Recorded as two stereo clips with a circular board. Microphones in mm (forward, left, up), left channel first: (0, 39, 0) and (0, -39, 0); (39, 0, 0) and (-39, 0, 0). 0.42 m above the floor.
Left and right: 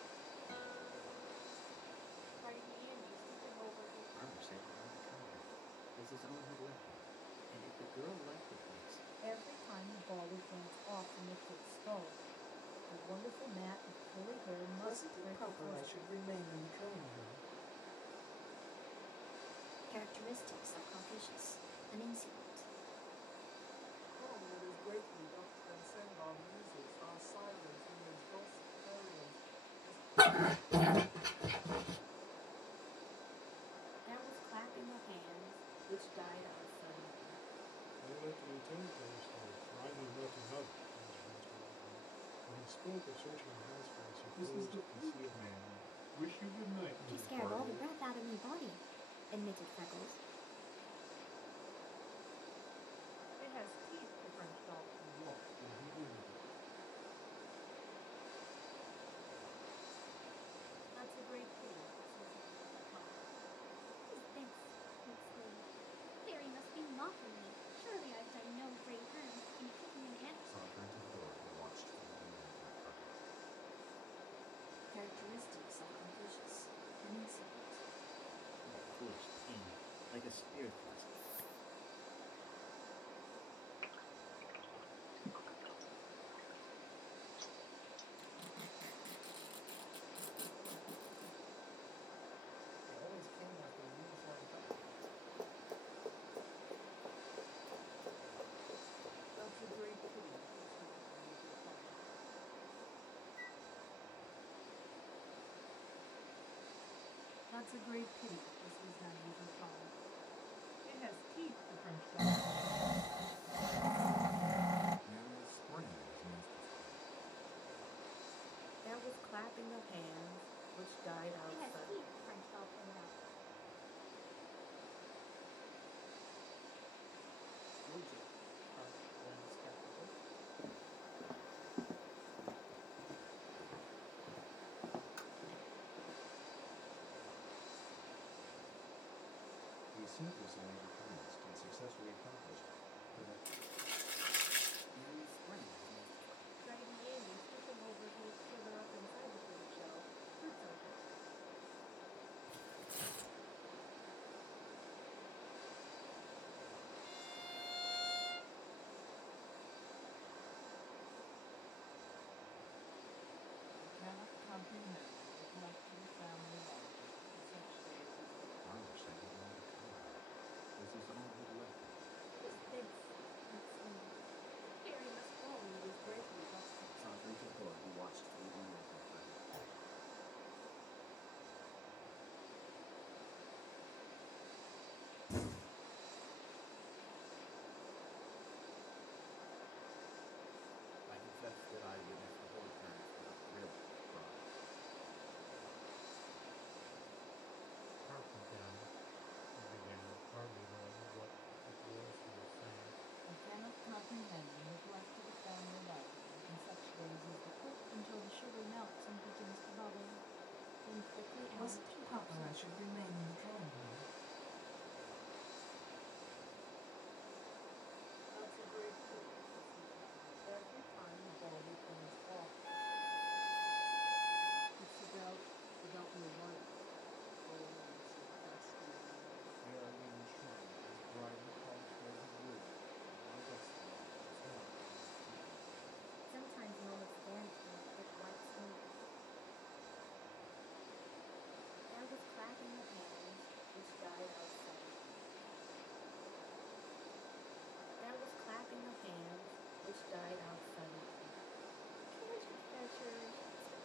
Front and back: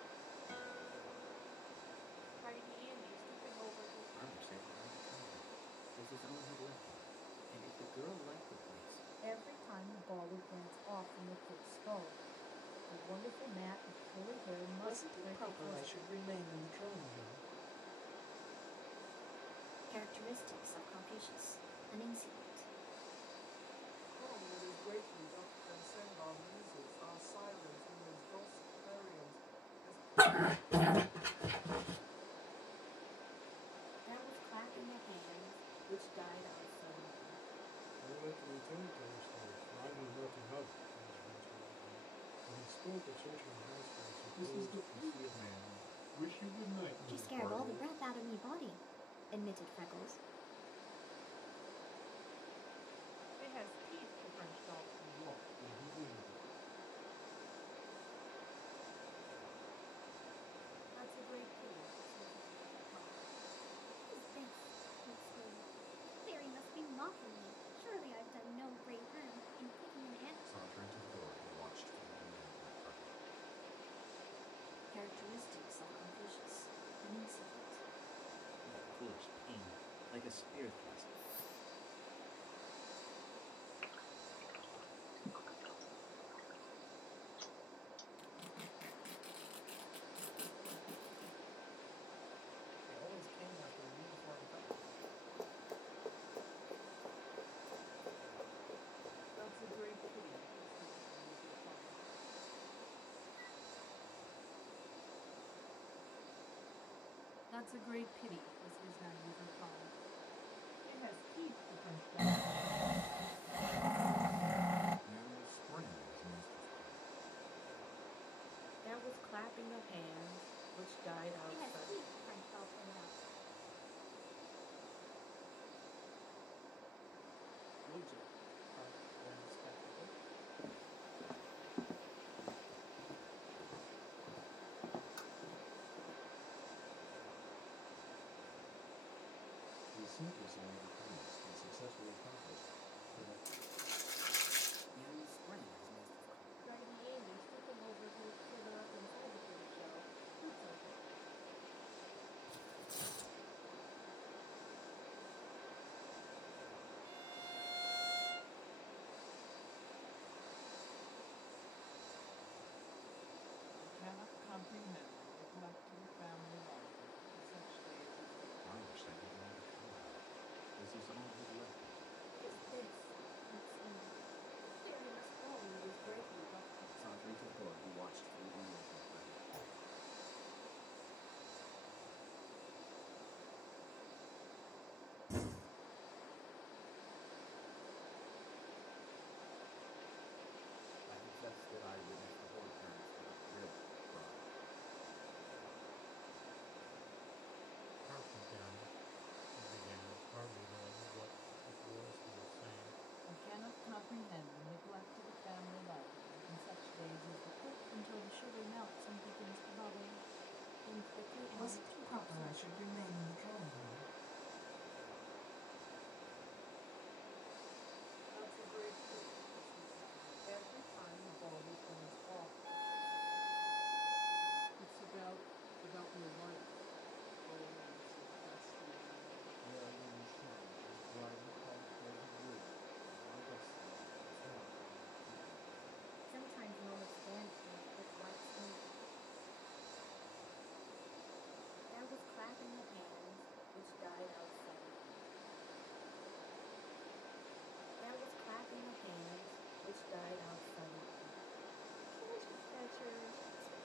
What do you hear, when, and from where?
0.5 s a guitar: 130° right, 2 m
2.4 s a woman speaking: 100° right, 2 m
4.1 s a man speaking: 35° right, 0.8 m
9.2 s a woman speaking: 140° right, 1.6 m
14.8 s a woman speaking: 125° left, 1.1 m
19.9 s a woman speaking: 140° left, 1.0 m
24.2 s a woman speaking: 50° right, 1.5 m
30.2 s a dog barking: 125° right, 1.1 m
34.0 s a woman speaking: 40° right, 3.5 m
38.0 s a man speaking: 170° left, 1.1 m
44.4 s a man speaking: 25° right, 3 m
47.1 s a woman speaking: 70° right, 0.8 m
53.4 s a woman speaking: 70° left, 0.9 m
55.0 s a man speaking: 90° right, 1.9 m
60.9 s a woman speaking: 5° right, 2 m
64.0 s a woman speaking: 150° left, 0.8 m
70.5 s a man speaking: 95° right, 2 m
74.9 s a woman speaking: 95° right, 1.3 m
78.7 s a man speaking: 120° left, 0.8 m
81.2 s a whoosh: straight ahead, 0.9 m
83.8 s a gasp: 70° right, 2.5 m
88.2 s tearing paper: 100° right, 1.3 m
92.9 s a man speaking: 90° right, 2 m
94.7 s running footsteps: 120° right, 0.8 m; by 100.4 s 50° right, 3 m
99.4 s a woman speaking: 50° right, 1.0 m
103.4 s a flute: 60° right, 2 m
107.5 s a woman speaking: 85° left, 1.0 m
110.9 s a woman speaking: 5° right, 2.5 m
112.2 s snoring: 120° right, 1.0 m
115.1 s a man speaking: 50° left, 0.9 m
118.8 s a woman speaking: 55° left, 1.0 m
121.5 s a woman speaking: 40° right, 0.8 m
127.9 s a man speaking: 55° right, 2.5 m
130.6 s footsteps: 120° right, 1.0 m; by 136.2 s 10° right, 2.5 m
135.2 s tapping: 35° right, 3 m
139.9 s a man speaking: 10° right, 2.5 m
143.4 s crumpling: 30° right, 1.6 m
144.9 s a man speaking: 90° right, 1.1 m
146.7 s a woman speaking: 15° right, 3 m
152.5 s tearing paper: 20° right, 1.8 m
157.1 s a violin: 160° left, 1.0 m
163.8 s a woman speaking: 60° left, 1.1 m
168.6 s a man speaking: 90° right, 1.1 m
172.3 s a woman speaking: 15° left, 1.2 m
175.4 s a woman speaking: 40° right, 1.9 m
177.0 s a man speaking: 55° right, 2.5 m
179.5 s a clunk: 45° right, 1.4 m
185.3 s an explosion: 135° left, 0.5 m
191.1 s a man speaking: 30° right, 1.8 m
198.1 s a man speaking: 110° left, 1.5 m
203.3 s a woman speaking: 80° right, 2.5 m
207.6 s a woman speaking: 150° right, 0.9 m
211.6 s a woman speaking: 50° right, 4 m
218.3 s a woman speaking: 135° right, 1.5 m
220.4 s a woman speaking: 55° right, 2.5 m
222.7 s a violin: 150° left, 0.8 m
224.8 s a woman speaking: 75° right, 2.5 m
229.6 s a man speaking: 5° right, 2.5 m
236.3 s a woman speaking: 130° right, 1.1 m
241.9 s a woman speaking: 60° right, 2.5 m
248.0 s a woman speaking: 10° right, 1.6 m
252.1 s a woman speaking: 145° right, 1.0 m